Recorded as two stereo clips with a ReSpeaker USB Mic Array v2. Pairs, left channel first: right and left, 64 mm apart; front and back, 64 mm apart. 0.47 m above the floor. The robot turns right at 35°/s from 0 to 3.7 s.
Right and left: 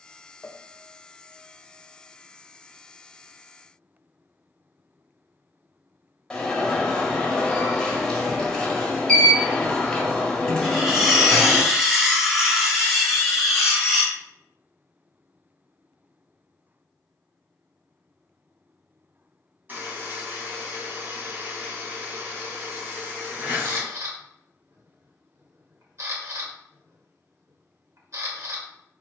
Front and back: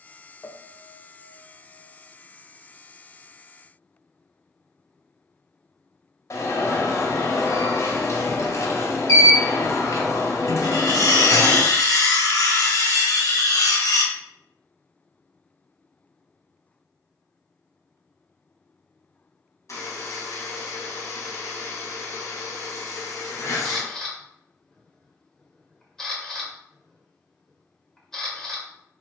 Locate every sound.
0.4 s a piano: 40° right, 0.8 m; by 2.0 s 15° left, 0.8 m
6.3 s an alarm: 15° right, 1.7 m
10.6 s cutlery clinking: 5° left, 3 m
19.7 s a buzzer: 30° left, 3 m
23.6 s a camera shutter: 80° left, 2 m